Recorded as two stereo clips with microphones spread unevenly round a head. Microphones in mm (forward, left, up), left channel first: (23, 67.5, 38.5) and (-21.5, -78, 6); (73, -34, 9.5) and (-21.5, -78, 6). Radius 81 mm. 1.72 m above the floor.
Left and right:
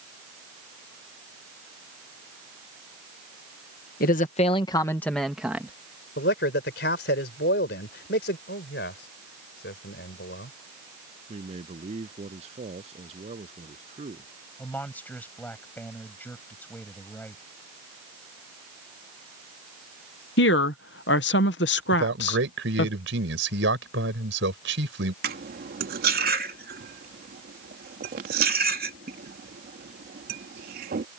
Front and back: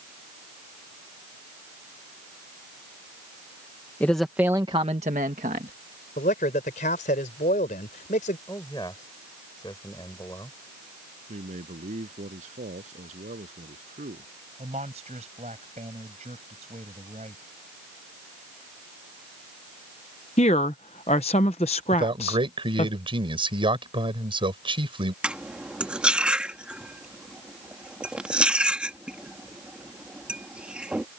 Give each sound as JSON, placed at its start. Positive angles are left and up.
{"t": 4.0, "sound": "a man speaking", "azimuth_deg": 105}
{"t": 6.2, "sound": "a man speaking", "azimuth_deg": 55}
{"t": 8.5, "sound": "a man speaking", "azimuth_deg": 95}
{"t": 11.3, "sound": "a man speaking", "azimuth_deg": -160}
{"t": 14.6, "sound": "a man speaking", "azimuth_deg": 150}
{"t": 20.4, "sound": "a woman speaking", "azimuth_deg": 75}
{"t": 21.9, "sound": "a man speaking", "azimuth_deg": -115}
{"t": 25.2, "sound": "cutlery clinking", "azimuth_deg": -75}